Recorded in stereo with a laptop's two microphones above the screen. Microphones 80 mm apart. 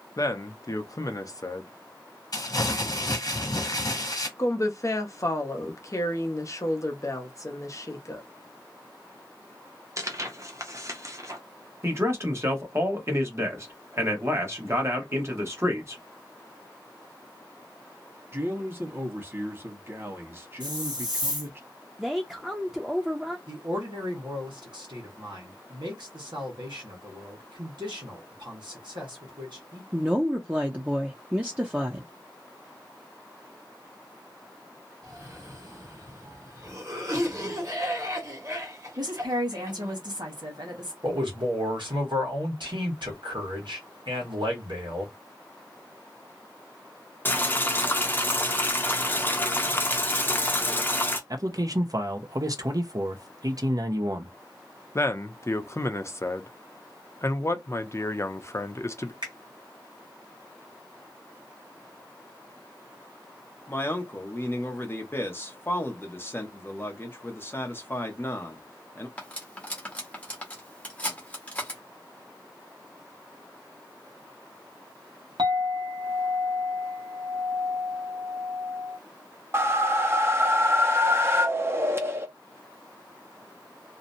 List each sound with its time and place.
0.2 s a man speaking: 45° left (ahead or behind), 0.6 m
2.3 s crumpling: 55° left (ahead or behind), 1.3 m
4.4 s a woman speaking: 40° left (ahead or behind), 0.6 m
10.0 s tearing paper: 40° right (ahead or behind), 0.5 m
11.8 s a man speaking: 35° right (ahead or behind), 1.1 m
18.3 s a man speaking: 30° right (ahead or behind), 1.2 m
20.6 s a hiss: 60° right (ahead or behind), 1.5 m
22.0 s a woman speaking: 5° right (ahead or behind), 0.6 m
23.5 s a man speaking: 70° right (ahead or behind), 1.4 m
29.9 s a woman speaking: 20° right (ahead or behind), 0.5 m
35.0 s a cough: 45° right (ahead or behind), 1.2 m
39.0 s a woman speaking: 65° right (ahead or behind), 1.2 m
41.0 s a man speaking: 80° right, 1.3 m
47.2 s boiling: 25° left (ahead or behind), 0.7 m
51.3 s a man speaking: 50° right (ahead or behind), 0.5 m
55.0 s a man speaking: 35° left (ahead or behind), 0.6 m
59.2 s a finger snap: 70° right (ahead or behind), 1.5 m
63.7 s a man speaking: 30° left (ahead or behind), 0.7 m
69.2 s cutlery clinking: 20° left (ahead or behind), 0.7 m
75.4 s a clink: 70° right (ahead or behind), 0.8 m
79.5 s a whoosh: 30° right (ahead or behind), 0.5 m